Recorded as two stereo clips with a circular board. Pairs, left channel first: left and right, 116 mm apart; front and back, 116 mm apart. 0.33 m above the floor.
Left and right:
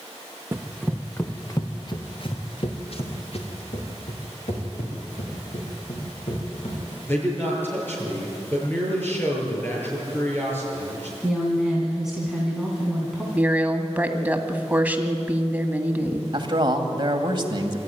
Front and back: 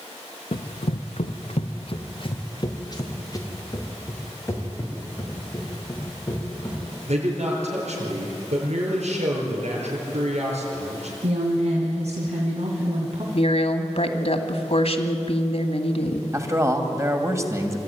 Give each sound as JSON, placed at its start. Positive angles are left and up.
{"t": 0.5, "sound": "running footsteps", "azimuth_deg": -20, "distance_m": 1.5}
{"t": 7.1, "sound": "a man speaking", "azimuth_deg": 160, "distance_m": 7.5}
{"t": 11.2, "sound": "a woman speaking", "azimuth_deg": -175, "distance_m": 3.0}
{"t": 13.3, "sound": "a woman speaking", "azimuth_deg": -15, "distance_m": 1.9}
{"t": 16.3, "sound": "a man speaking", "azimuth_deg": -125, "distance_m": 2.5}